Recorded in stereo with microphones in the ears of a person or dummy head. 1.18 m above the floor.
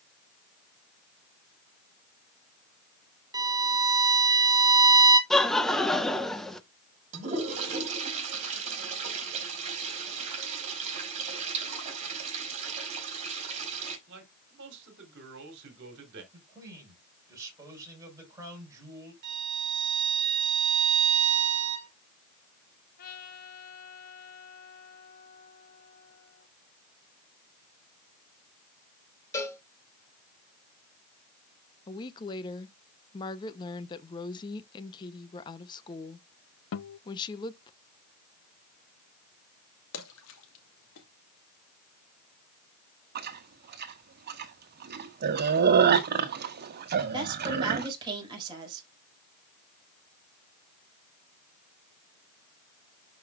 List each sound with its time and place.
3.3 s a violin: 20° right (ahead or behind), 0.9 m
5.3 s laughter: 5° left (ahead or behind), 1.0 m
7.1 s a toilet flushing: 30° right (ahead or behind), 4.5 m
14.1 s a man speaking: 55° right (ahead or behind), 3.5 m
16.3 s a man speaking: 10° right (ahead or behind), 6.5 m
19.2 s a violin: 50° right (ahead or behind), 4.5 m
23.0 s a trumpet: 50° left (ahead or behind), 3.5 m
29.3 s a cowbell: 15° left (ahead or behind), 1.6 m
31.9 s a woman speaking: 25° left (ahead or behind), 0.8 m
36.7 s a guitar: 70° left (ahead or behind), 0.6 m
39.9 s a splash: 70° left (ahead or behind), 2.5 m
43.1 s chewing: 55° right (ahead or behind), 1.1 m
47.1 s a woman speaking: 20° right (ahead or behind), 5 m